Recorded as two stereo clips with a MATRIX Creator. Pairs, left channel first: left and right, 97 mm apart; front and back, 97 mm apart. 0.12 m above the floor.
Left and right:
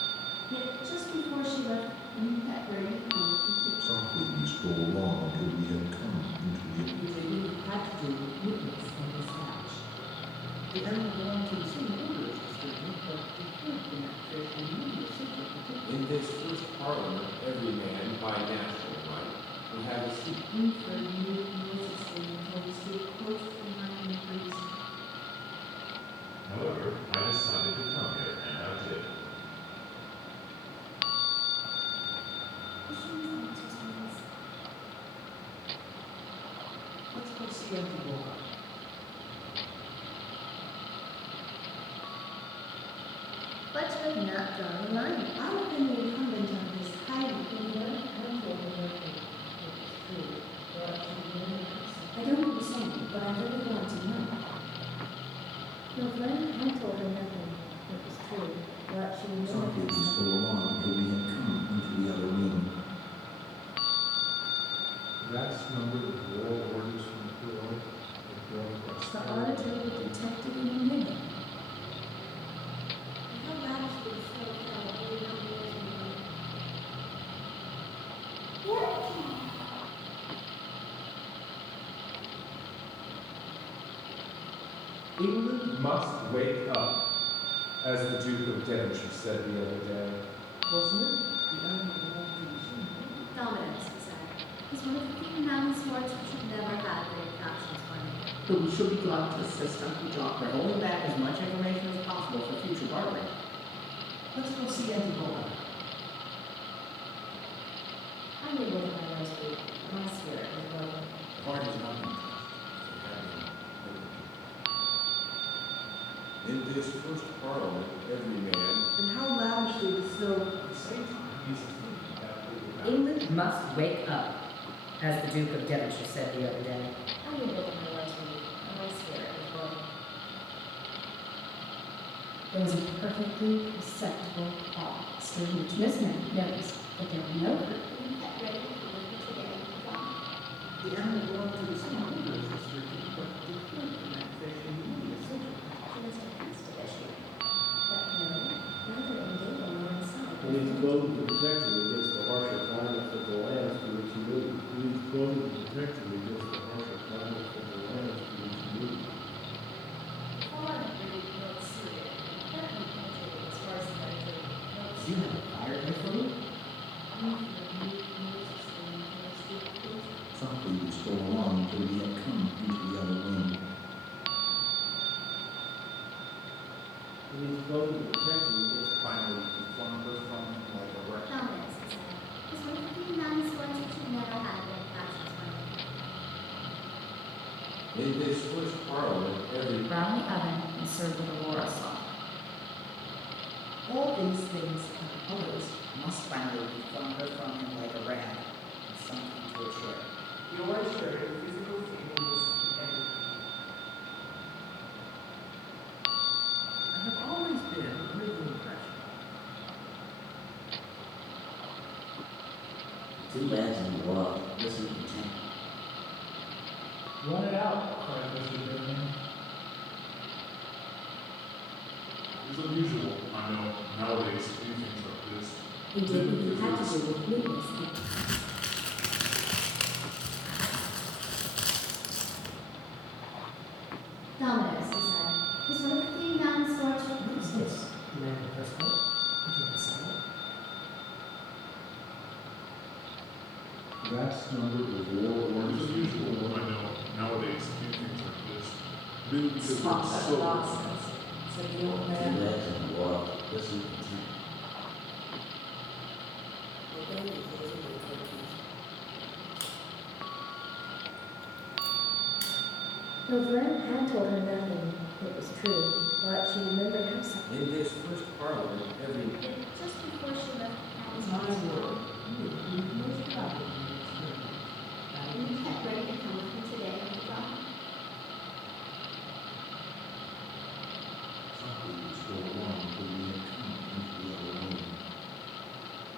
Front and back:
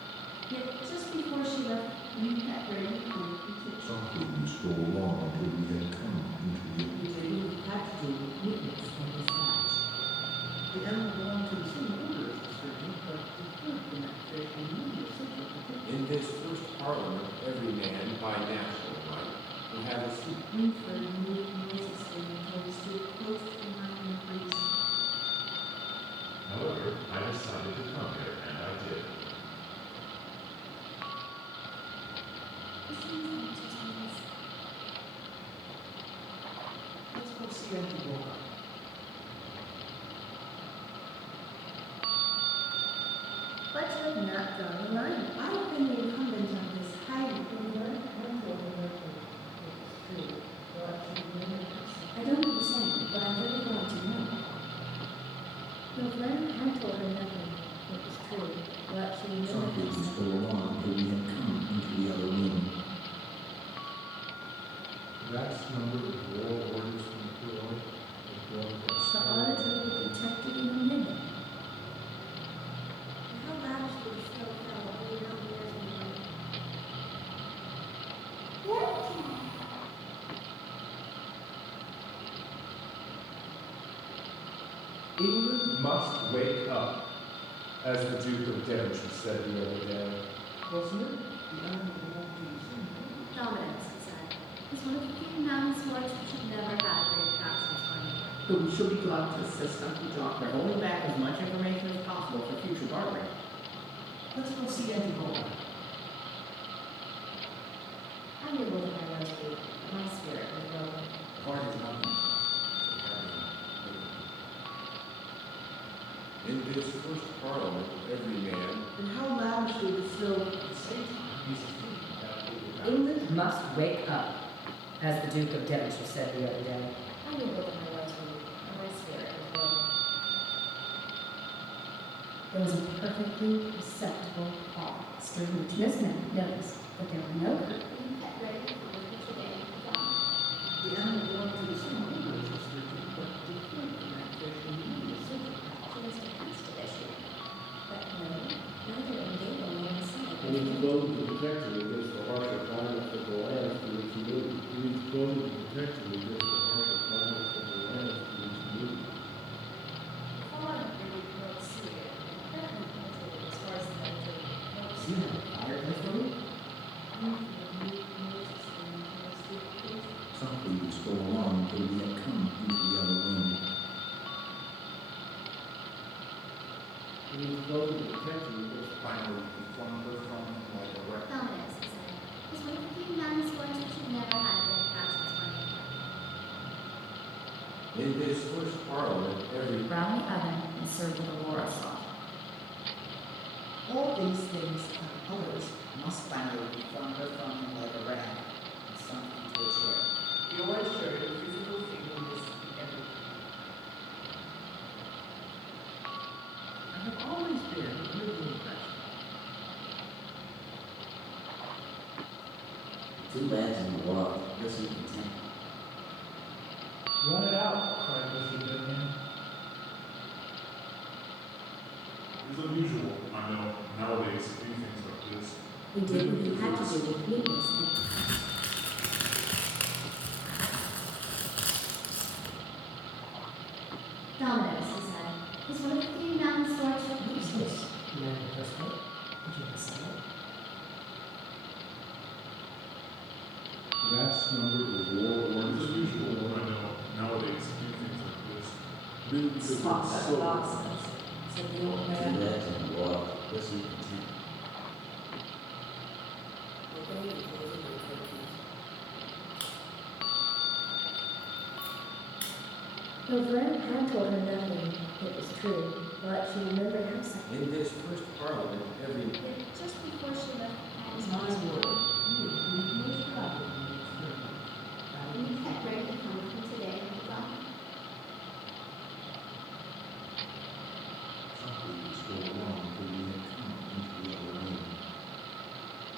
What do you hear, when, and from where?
0.5 s a woman speaking: 95° right, 1.6 m
2.1 s a woman speaking: 100° left, 2 m
3.8 s a man speaking: straight behind, 1.6 m
6.9 s a woman speaking: 125° left, 1.6 m
10.7 s a man speaking: 70° right, 1.9 m
15.8 s a man speaking: 120° left, 1.9 m
20.5 s a woman speaking: 70° left, 1.2 m
26.5 s a man speaking: 60° left, 2 m
32.8 s a woman speaking: 50° right, 2.5 m
37.1 s a man speaking: 120° right, 2.5 m
43.7 s a woman speaking: 165° left, 1.1 m
45.4 s a woman speaking: 125° left, 1.6 m
47.5 s a woman speaking: 155° left, 2.5 m
52.1 s a woman speaking: 75° right, 2.5 m
56.0 s a woman speaking: 95° right, 1.5 m
59.5 s a man speaking: 120° left, 3 m
65.2 s a man speaking: 155° left, 1.4 m
69.1 s a woman speaking: 120° left, 1.3 m
73.3 s a woman speaking: 95° left, 2.0 m
78.6 s a child speaking: 100° left, 3 m
85.2 s a man speaking: 110° right, 2.5 m
91.5 s a man speaking: 100° left, 3 m
93.3 s a woman speaking: 50° left, 1.3 m
98.5 s a woman speaking: 130° right, 1.9 m
100.4 s a man speaking: 115° left, 1.4 m
104.3 s a man speaking: 120° right, 3 m
108.4 s a woman speaking: 105° left, 2.5 m
111.4 s a man speaking: 140° right, 1.9 m
116.4 s a man speaking: 110° left, 1.5 m
119.0 s a woman speaking: 155° right, 1.1 m
120.6 s a man speaking: 155° left, 2.5 m
122.8 s a man speaking: 150° left, 1.5 m
127.2 s a woman speaking: 150° left, 2.0 m
132.5 s a woman speaking: 60° left, 1.6 m
137.9 s a woman speaking: 150° left, 2.5 m
140.8 s a man speaking: 135° right, 2.5 m
145.9 s a woman speaking: 90° left, 2.5 m
150.4 s a man speaking: 70° right, 2.5 m
154.7 s a man speaking: 100° right, 1.5 m
160.4 s a woman speaking: 85° right, 3 m
165.0 s a man speaking: 15° left, 1.5 m
167.1 s a woman speaking: 130° left, 2.5 m
170.3 s a man speaking: 90° right, 1.6 m
177.3 s a man speaking: 115° right, 2 m
179.0 s a man speaking: 65° right, 2 m
181.3 s a woman speaking: 80° left, 1.5 m
187.9 s a man speaking: 130° left, 2.5 m
189.9 s a woman speaking: 40° right, 1.1 m
193.9 s a woman speaking: 35° left, 1.6 m
196.3 s a man speaking: 30° right, 1.6 m
200.5 s a woman speaking: 90° left, 2.5 m
206.9 s a man speaking: 120° left, 1.2 m
213.2 s a man speaking: 165° right, 1.7 m
217.2 s a man speaking: 125° left, 2 m
222.4 s a man speaking: 120° right, 2.5 m
225.9 s a woman speaking: 85° left, 2 m
227.9 s a crack: 30° left, 0.5 m
234.4 s a woman speaking: 120° left, 1.5 m
237.2 s a man speaking: 160° left, 2.5 m
244.0 s a man speaking: 85° right, 1.6 m
245.6 s a man speaking: 10° right, 1.2 m
249.6 s a woman speaking: 105° right, 3 m
252.0 s a man speaking: 85° left, 1.8 m
256.9 s keys jangling: 60° left, 1.0 m
263.3 s a woman speaking: 130° left, 1.7 m
267.5 s a man speaking: 75° right, 1.2 m
269.4 s a woman speaking: 150° left, 1.3 m
271.0 s a woman speaking: 55° left, 2 m
275.3 s a woman speaking: 85° right, 3 m
281.5 s a man speaking: 170° right, 2 m